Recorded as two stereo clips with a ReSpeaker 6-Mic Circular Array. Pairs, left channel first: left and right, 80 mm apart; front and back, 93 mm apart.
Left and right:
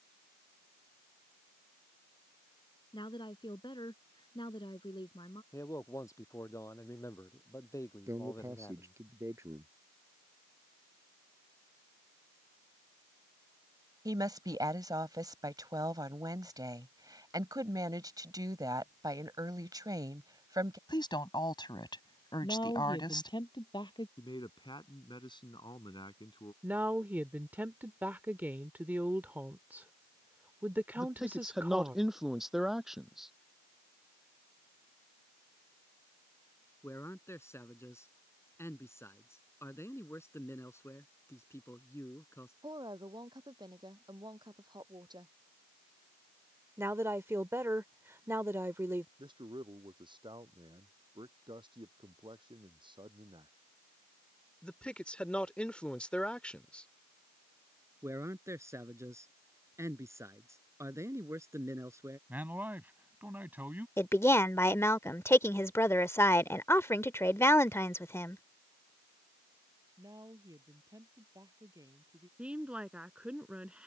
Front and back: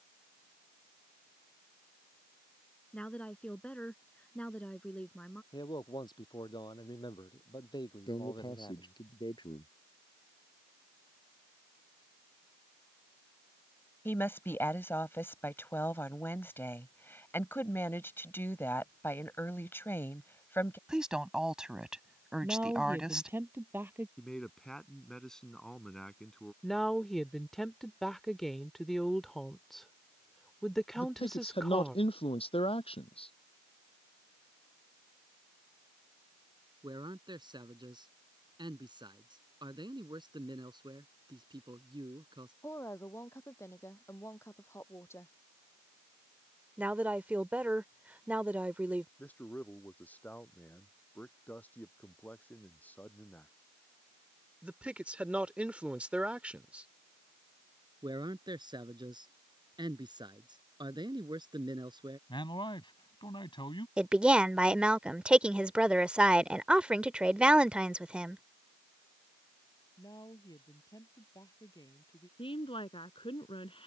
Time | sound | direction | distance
2.9 | a woman speaking | 75° left | ?
5.5 | a man speaking | 40° left | ?
8.1 | a man speaking | 35° right | ?
14.1 | a woman speaking | 65° right | ?
20.9 | a woman speaking | 100° left | ?
22.4 | a woman speaking | 110° left | ?
24.2 | a man speaking | 85° left | ?
26.6 | a woman speaking | 85° right | ?
31.0 | a man speaking | 5° right | ?
36.8 | a man speaking | 145° left | ?
42.6 | a woman speaking | 60° right | ?
46.8 | a woman speaking | 120° right | ?
49.2 | a man speaking | 75° right | ?
54.6 | a man speaking | 135° left | ?
58.0 | a man speaking | 145° right | ?
62.3 | a man speaking | 25° right | ?
64.0 | a woman speaking | 110° left | ?
70.0 | a woman speaking | 50° right | ?
72.4 | a woman speaking | 15° right | ?